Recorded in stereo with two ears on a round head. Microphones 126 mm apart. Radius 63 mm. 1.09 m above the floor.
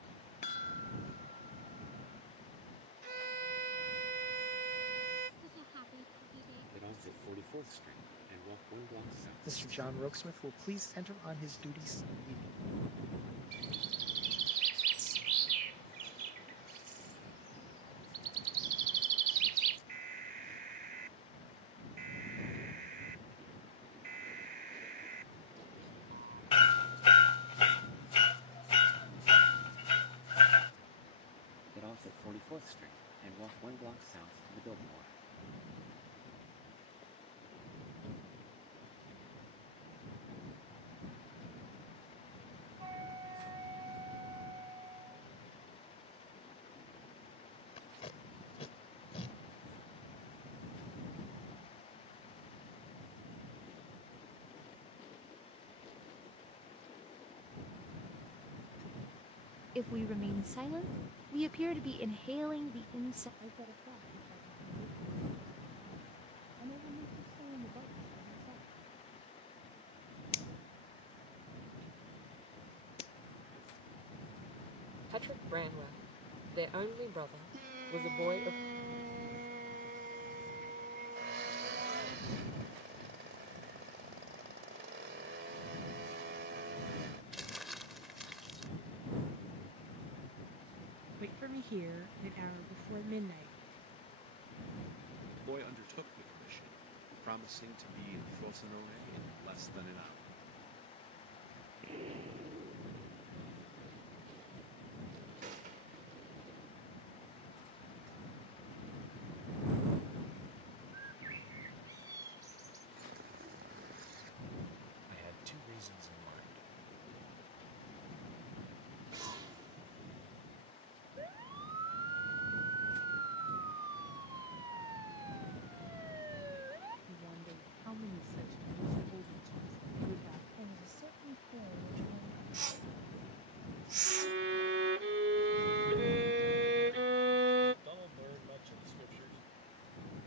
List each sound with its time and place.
0.4 s a chime: 50° left (ahead or behind)
3.0 s a violin: 65° right (ahead or behind)
5.4 s a woman speaking: 30° right (ahead or behind)
6.7 s a man speaking: 75° right (ahead or behind)
9.5 s a man speaking: 10° right (ahead or behind)
13.5 s a bird: 60° right (ahead or behind)
19.9 s an alarm: 60° right (ahead or behind)
26.5 s hammering: 40° left (ahead or behind)
31.8 s a man speaking: 10° right (ahead or behind)
42.8 s a flute: 30° right (ahead or behind)
47.8 s tape being pulled: 45° left (ahead or behind)
59.8 s a woman speaking: 5° right (ahead or behind)
63.4 s a woman speaking: 40° right (ahead or behind)
70.3 s a finger snap: 40° left (ahead or behind)
75.1 s a woman speaking: 35° right (ahead or behind)
77.5 s a shout: 65° right (ahead or behind)
81.2 s a drill: 80° right
87.3 s crumpling: centre (ahead or behind)
91.2 s a woman speaking: 75° right (ahead or behind)
95.5 s a man speaking: 70° right (ahead or behind)
101.8 s an explosion: 45° right (ahead or behind)
105.4 s a gunshot: 60° right (ahead or behind)
110.9 s a bird: 25° right (ahead or behind)
113.0 s a whoosh: 75° right (ahead or behind)
115.1 s a man speaking: 55° right (ahead or behind)
119.1 s an explosion: 30° right (ahead or behind)
121.2 s a siren: 30° right (ahead or behind); by 127.0 s 25° right (ahead or behind)
127.1 s a woman speaking: 20° right (ahead or behind)
130.6 s a woman speaking: 60° right (ahead or behind)
132.5 s a whoosh: 60° right (ahead or behind)
134.1 s a violin: 85° right
137.8 s a man speaking: 50° right (ahead or behind)